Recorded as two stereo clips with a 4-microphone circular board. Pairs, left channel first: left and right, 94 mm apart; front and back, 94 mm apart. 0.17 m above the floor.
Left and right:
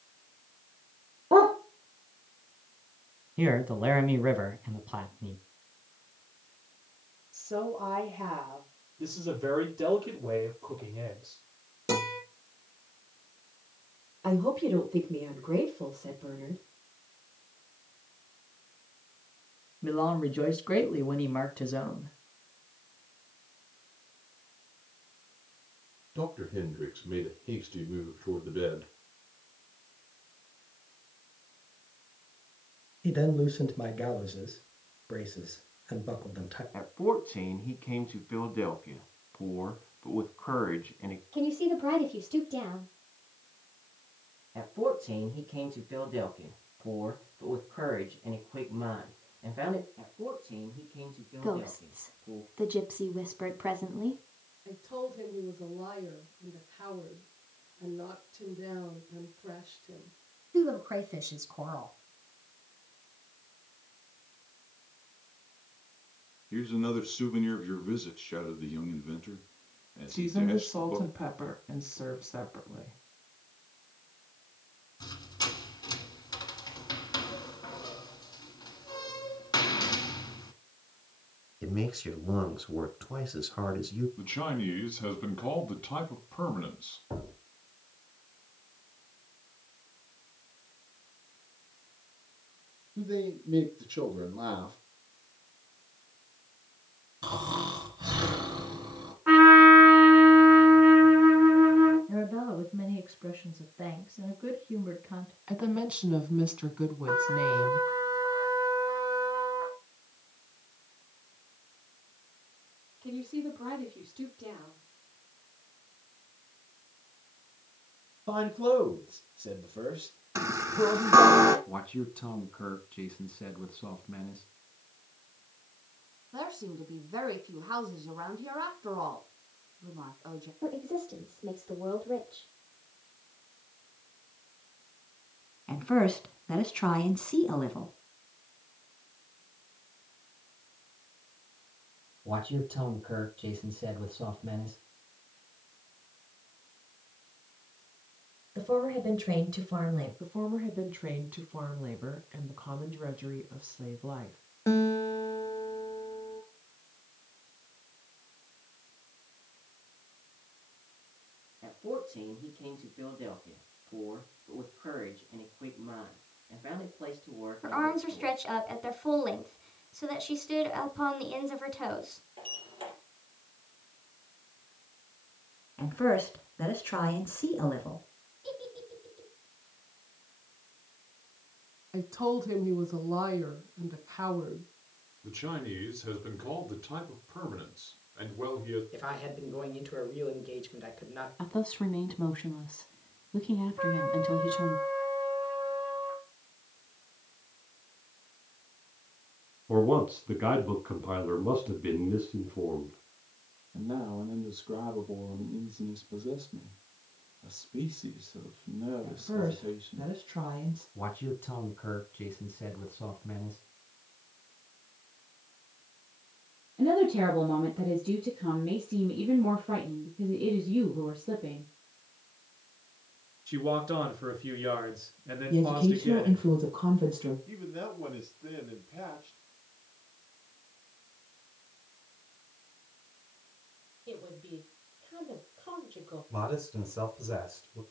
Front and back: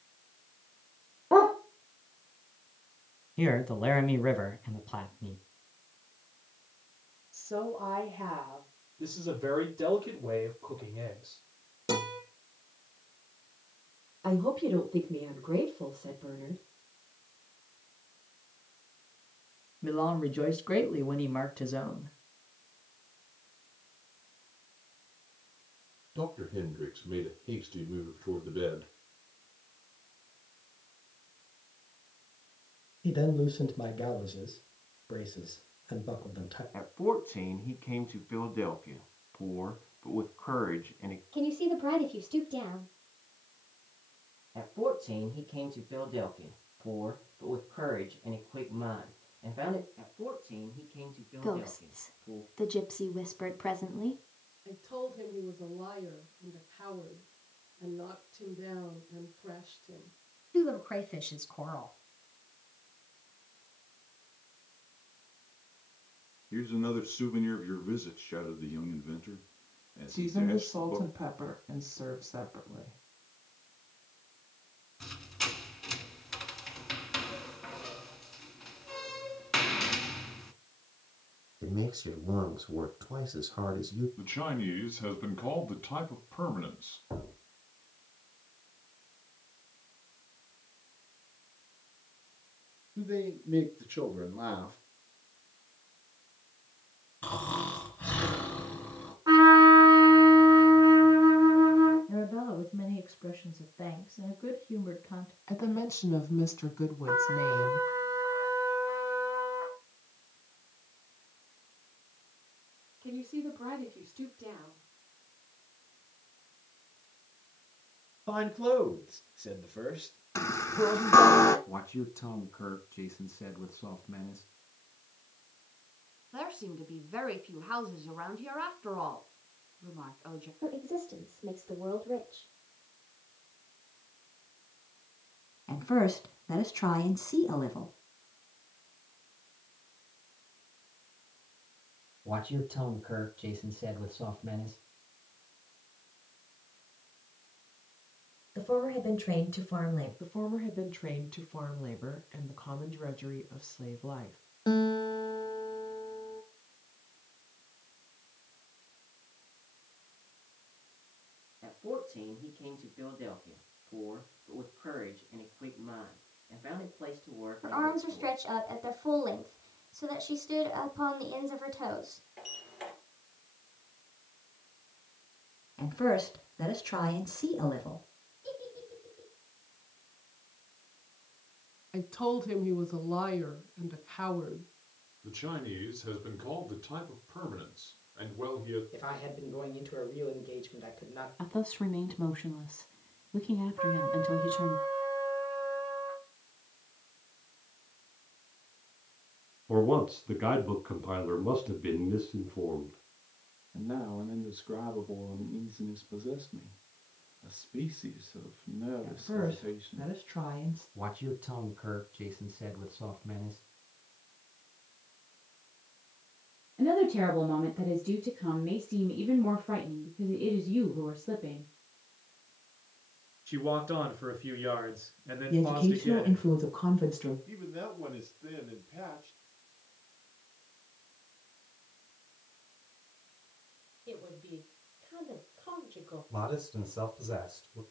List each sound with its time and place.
1.3 s a dog barking: 100° right, 1.2 m
3.4 s a man speaking: 55° right, 1.0 m
7.3 s a woman speaking: 130° right, 3.5 m
9.0 s a man speaking: 130° right, 4.5 m
11.9 s a guitar: 135° right, 5 m
14.2 s a woman speaking: 140° right, 4 m
19.8 s a man speaking: 50° left, 1.0 m
26.1 s a man speaking: 150° right, 4.5 m
33.0 s a man speaking: 15° left, 1.9 m
36.7 s a man speaking: 40° left, 1.1 m
41.3 s a woman speaking: 140° right, 5 m
44.5 s a man speaking: 145° right, 4.5 m
50.0 s a man speaking: 110° right, 4 m
51.4 s a woman speaking: 60° right, 1.3 m
54.6 s a woman speaking: 135° right, 3 m
60.5 s a woman speaking: 70° right, 1.3 m
66.5 s a man speaking: 5° left, 1.7 m
70.1 s a woman speaking: 160° right, 1.2 m
75.0 s a squeak: 85° left, 0.9 m
81.6 s a man speaking: 175° right, 1.6 m
84.2 s a man speaking: 35° left, 1.5 m
87.1 s a thud: 135° right, 4.5 m
93.0 s a man speaking: 120° right, 1.9 m
97.2 s snoring: 65° right, 2.5 m
99.3 s a trumpet: 160° right, 1.9 m
102.1 s a woman speaking: 35° right, 1.8 m
105.5 s a woman speaking: 20° right, 1.4 m
107.1 s a trumpet: 130° right, 1.0 m
113.0 s a woman speaking: 125° right, 4 m
118.3 s a man speaking: 100° right, 2.5 m
120.3 s a chime: 45° right, 0.7 m
121.7 s a man speaking: 25° left, 1.3 m
126.3 s a woman speaking: 110° right, 1.5 m
130.6 s a woman speaking: 130° right, 5 m
135.7 s a woman speaking: 15° left, 1.3 m
142.2 s a man speaking: 115° right, 4 m
148.6 s a woman speaking: 55° right, 2.5 m
150.2 s a woman speaking: 55° right, 1.0 m
154.7 s a guitar: 30° left, 1.3 m
161.6 s a man speaking: 125° right, 3.5 m
167.6 s a woman speaking: straight behind, 1.4 m
172.4 s a sliding door: 100° right, 2.5 m
175.8 s a woman speaking: 30° left, 1.9 m
178.4 s a giggle: 125° right, 6 m
181.9 s a woman speaking: 75° right, 1.4 m
185.2 s a man speaking: 140° right, 2.5 m
188.9 s a man speaking: straight ahead, 2 m
191.4 s a woman speaking: 45° left, 1.0 m
193.8 s a trumpet: 125° right, 2.5 m
199.7 s a man speaking: 125° right, 1.5 m
203.7 s a man speaking: 110° right, 2 m
209.0 s a woman speaking: 115° right, 1.9 m
210.9 s a man speaking: 125° left, 1.7 m
216.8 s a woman speaking: 120° right, 2.5 m
223.5 s a man speaking: 125° right, 2 m
225.5 s a woman speaking: 85° right, 1.8 m
227.5 s a man speaking: 130° right, 3 m
234.1 s a woman speaking: 120° right, 4.5 m
236.3 s a man speaking: 145° right, 5.5 m